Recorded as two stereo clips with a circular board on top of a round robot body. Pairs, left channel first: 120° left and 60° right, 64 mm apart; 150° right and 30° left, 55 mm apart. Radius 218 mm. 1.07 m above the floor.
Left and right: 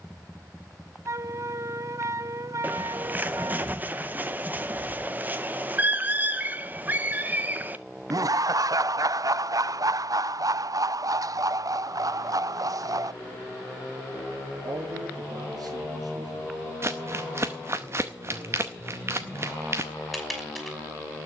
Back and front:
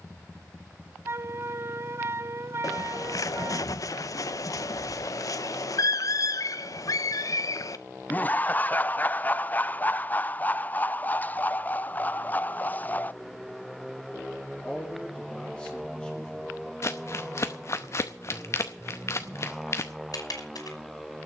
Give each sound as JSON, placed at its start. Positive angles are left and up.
{"t": 1.1, "sound": "a flute", "azimuth_deg": -20, "distance_m": 0.5}
{"t": 2.6, "sound": "a bird", "azimuth_deg": -125, "distance_m": 0.6}
{"t": 8.1, "sound": "laughter", "azimuth_deg": -90, "distance_m": 0.6}
{"t": 14.6, "sound": "a man speaking", "azimuth_deg": -75, "distance_m": 2.5}
{"t": 16.8, "sound": "crumpling", "azimuth_deg": -110, "distance_m": 0.6}
{"t": 20.1, "sound": "typing on a keyboard", "azimuth_deg": -150, "distance_m": 6.0}